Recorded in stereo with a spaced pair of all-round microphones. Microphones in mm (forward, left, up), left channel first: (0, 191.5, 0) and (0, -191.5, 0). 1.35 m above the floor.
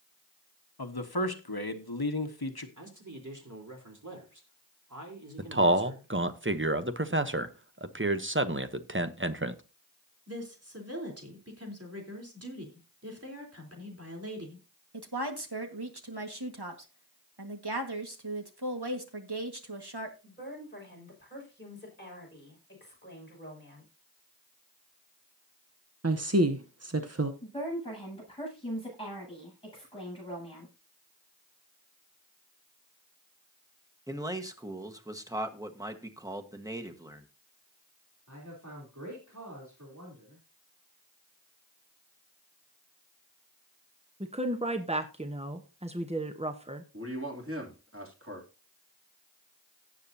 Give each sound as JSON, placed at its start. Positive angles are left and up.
{"t": 0.8, "sound": "a man speaking", "side_deg": 70, "distance_m": 1.3}
{"t": 2.8, "sound": "a man speaking", "side_deg": -50, "distance_m": 4.0}
{"t": 5.4, "sound": "a man speaking", "side_deg": -30, "distance_m": 0.9}
{"t": 10.3, "sound": "a woman speaking", "side_deg": -40, "distance_m": 3.5}
{"t": 14.9, "sound": "a woman speaking", "side_deg": -85, "distance_m": 1.8}
{"t": 20.2, "sound": "a woman speaking", "side_deg": 25, "distance_m": 6.0}
{"t": 26.0, "sound": "a woman speaking", "side_deg": -40, "distance_m": 0.9}
{"t": 27.4, "sound": "a woman speaking", "side_deg": 15, "distance_m": 9.5}
{"t": 34.1, "sound": "a man speaking", "side_deg": -10, "distance_m": 1.4}
{"t": 38.3, "sound": "a man speaking", "side_deg": -45, "distance_m": 3.5}
{"t": 44.2, "sound": "a woman speaking", "side_deg": -15, "distance_m": 0.9}
{"t": 46.9, "sound": "a man speaking", "side_deg": -35, "distance_m": 3.0}